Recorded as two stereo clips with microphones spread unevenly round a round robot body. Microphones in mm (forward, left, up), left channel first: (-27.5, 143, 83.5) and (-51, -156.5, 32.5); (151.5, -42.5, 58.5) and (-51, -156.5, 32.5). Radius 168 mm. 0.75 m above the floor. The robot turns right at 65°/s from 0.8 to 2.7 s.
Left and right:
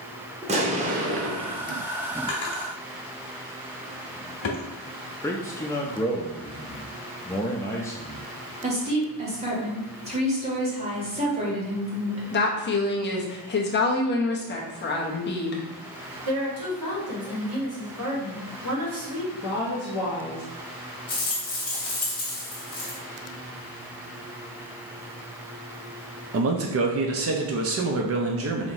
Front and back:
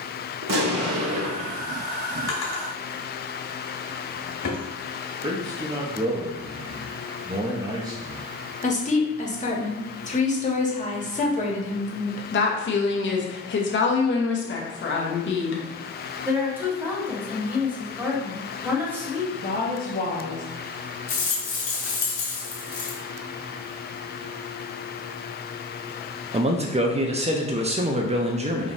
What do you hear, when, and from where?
0.4 s an explosion: 165° right, 0.9 m; by 1.6 s 110° right, 0.9 m
2.3 s a drawer: 40° left, 1.1 m; by 4.6 s 70° left, 1.1 m
5.2 s a man speaking: 175° left, 0.6 m
8.6 s a woman speaking: 30° right, 1.3 m
12.3 s a woman speaking: 35° left, 0.9 m
16.2 s a woman speaking: 70° right, 1.9 m
19.3 s a woman speaking: 10° right, 1.3 m
21.1 s a rattle: 5° left, 1.8 m
26.3 s a man speaking: 95° right, 0.6 m